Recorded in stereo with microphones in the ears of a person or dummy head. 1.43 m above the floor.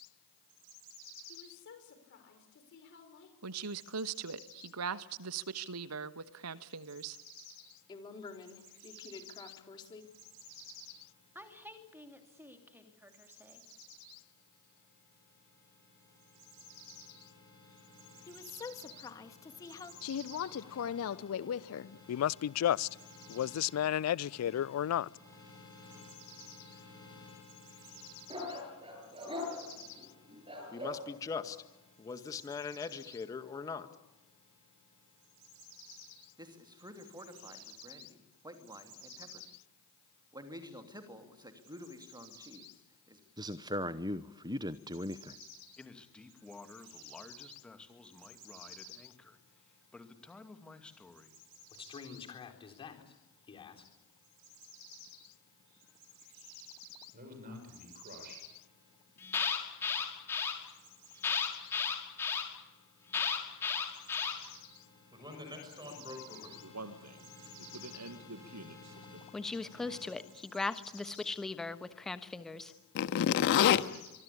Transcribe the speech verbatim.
He was so surprised to see how light... When she was close to it, he grasped the switch lever with cramped fingers. A lumberman, repeated Kraft hoarsely. I hate being at sea, Katie heard her say. He was so surprised to see how... She had wanted Coronel to wait with her. We must be just. Was this man an educator or not? We must be just. Was this man an educator or not? This is further fortified with brandy, white wine, and pepper. When regional tipple with such brutally strong cheese is... It isn't fair on you, for you didn't do anything. In its deep water, the largest vessels might ride at anchor. But at the time of my story... What strange craft is that? He asked. That was not to be crushed. But when the next dawn broke over for one thing, it put an end to the peonage system. When she was close to it, he grasped the switch lever with cramped fingers.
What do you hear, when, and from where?
1.3 s a woman speaking: 65° left (ahead or behind), 5.5 m
3.4 s a woman speaking: 75° right (ahead or behind), 1.1 m
7.9 s a woman speaking: 25° left (ahead or behind), 4 m
11.3 s a woman speaking: 10° right (ahead or behind), 3 m
18.3 s a woman speaking: 20° left (ahead or behind), 2 m
20.0 s a woman speaking: 70° left (ahead or behind), 1.0 m
22.1 s a man speaking: 75° left (ahead or behind), 0.6 m
28.3 s a dog barking: 25° right (ahead or behind), 7.5 m
30.7 s a man speaking: 20° left (ahead or behind), 1.8 m
36.4 s a man speaking: 20° right (ahead or behind), 3 m
43.4 s a man speaking: 20° right (ahead or behind), 0.8 m
45.8 s a man speaking: 5° left (ahead or behind), 2.5 m
51.7 s a man speaking: 25° left (ahead or behind), 4 m
57.1 s a man speaking: 45° right (ahead or behind), 6.5 m
59.2 s an alarm: 15° left (ahead or behind), 5.5 m
65.1 s a man speaking: 20° right (ahead or behind), 7.5 m
66.6 s a man speaking: 80° right, 1.7 m
69.3 s a woman speaking: 5° left (ahead or behind), 1.2 m
73.0 s a zipper: 55° left (ahead or behind), 1.2 m